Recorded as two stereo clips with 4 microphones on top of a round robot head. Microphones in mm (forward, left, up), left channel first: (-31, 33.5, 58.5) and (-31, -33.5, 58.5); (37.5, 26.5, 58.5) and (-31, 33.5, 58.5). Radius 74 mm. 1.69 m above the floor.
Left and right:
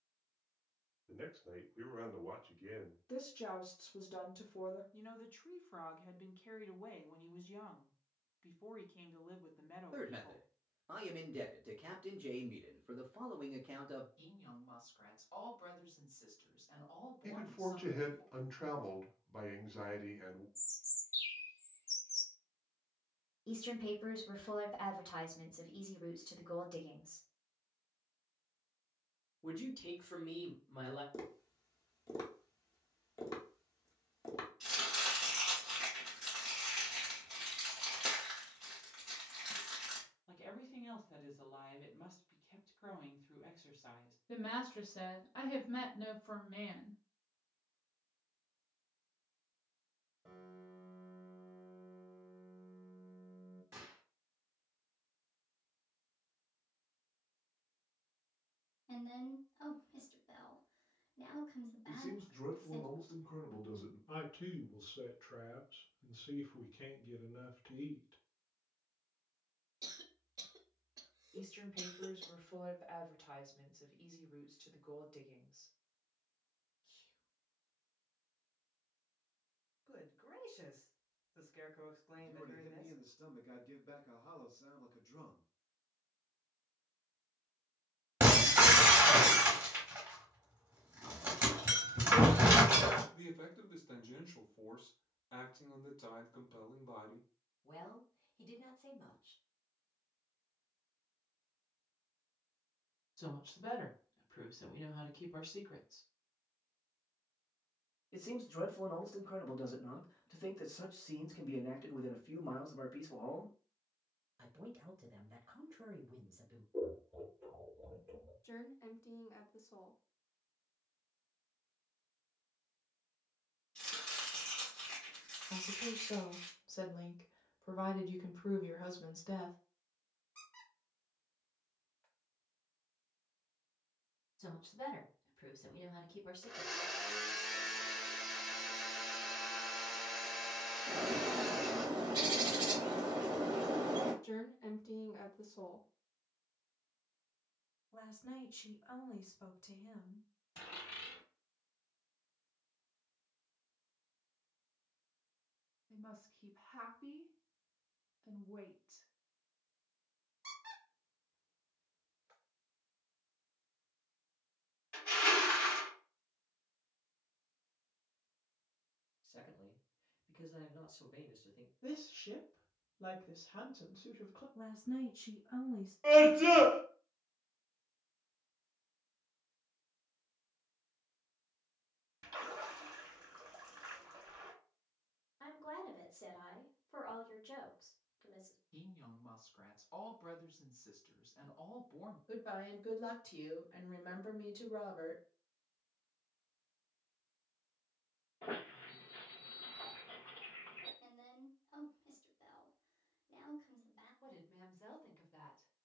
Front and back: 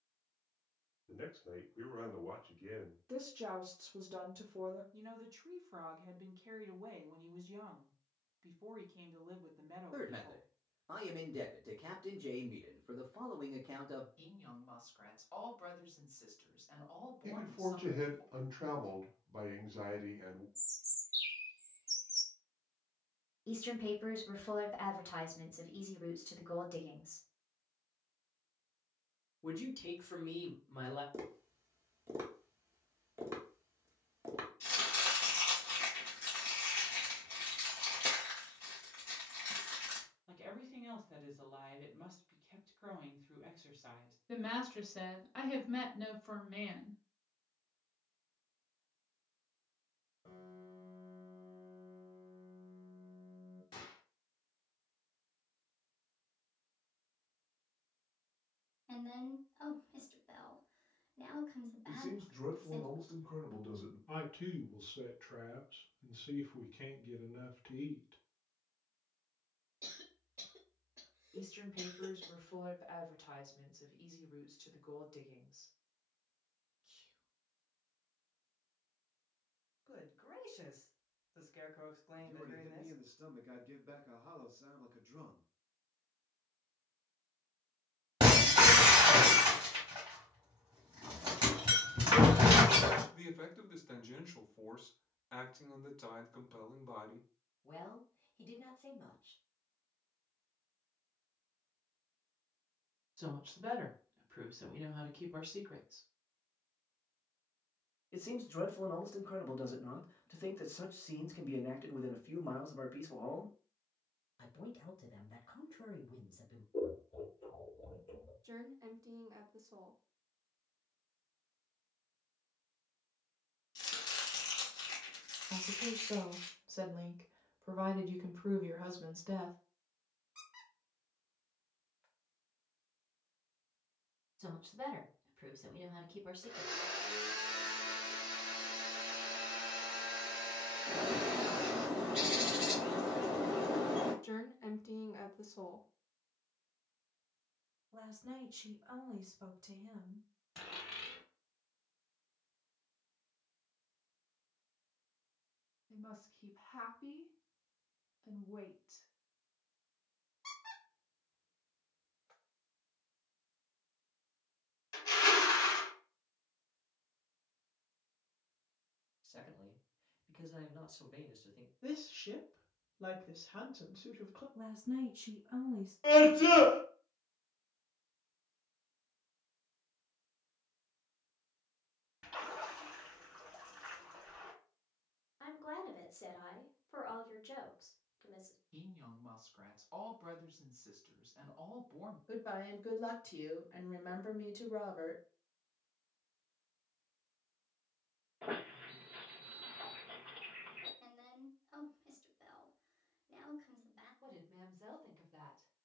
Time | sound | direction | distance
1.1 | a man speaking | straight ahead | 1.2 m
3.1 | a woman speaking | 115° left | 0.6 m
4.9 | a woman speaking | 150° left | 0.5 m
9.9 | a man speaking | 140° right | 0.5 m
14.2 | a woman speaking | 60° left | 1.6 m
17.2 | a man speaking | 170° left | 0.7 m
20.6 | a bird | 135° left | 1.1 m
23.5 | a woman speaking | 50° left | 0.9 m
29.4 | a man speaking | 35° left | 1.0 m
31.1 | tapping | 125° left | 0.6 m
34.6 | chopping | 5° right | 1.0 m
40.3 | a woman speaking | 100° left | 1.8 m
44.3 | a woman speaking | 80° left | 1.2 m
50.2 | a piano | 5° right | 1.1 m
53.7 | a gunshot | 20° right | 0.7 m
58.9 | a woman speaking | 60° left | 1.6 m
61.9 | a man speaking | 75° left | 0.9 m
64.1 | a man speaking | 65° left | 1.9 m
69.8 | a cough | 125° right | 0.6 m
71.3 | a woman speaking | 10° left | 1.0 m
76.8 | whispering | 95° left | 0.9 m
79.9 | a man speaking | 35° left | 1.2 m
82.2 | a man speaking | 120° left | 1.4 m
88.2 | breaking glass | 145° right | 1.1 m
93.1 | a man speaking | 75° left | 1.6 m
97.6 | a woman speaking | 60° left | 1.9 m
103.2 | a woman speaking | 110° left | 1.7 m
108.1 | a man speaking | 50° left | 1.0 m
114.4 | a man speaking | 35° right | 1.2 m
116.7 | scissors | 15° right | 0.9 m
118.4 | a woman speaking | 135° left | 0.6 m
123.8 | chopping | 15° left | 0.6 m
125.5 | a woman speaking | 120° left | 1.0 m
130.3 | a squeak | 120° left | 0.6 m
134.4 | a woman speaking | 110° left | 1.6 m
136.4 | a blender | straight behind | 0.7 m
140.9 | a bird | 110° right | 0.6 m
144.2 | a woman speaking | 40° left | 0.6 m
147.9 | a woman speaking | 130° left | 1.0 m
150.6 | a dropped coin | 85° left | 2 m
155.9 | a woman speaking | 20° left | 0.5 m
160.4 | a squeak | 100° right | 1.2 m
164.9 | crushing | 25° left | 1.2 m
169.2 | a man speaking | 75° left | 1.4 m
171.8 | a woman speaking | 80° left | 1.2 m
174.6 | a woman speaking | 120° left | 1.3 m
176.0 | a scream | 15° right | 0.7 m
182.2 | a splash | 105° right | 0.8 m
185.4 | a woman speaking | 35° left | 1.0 m
188.7 | a woman speaking | 100° left | 1.2 m
192.3 | a woman speaking | 45° left | 1.4 m
198.4 | a squeak | 95° left | 1.1 m
201.0 | a woman speaking | 90° left | 1.6 m
204.2 | a woman speaking | 130° left | 0.9 m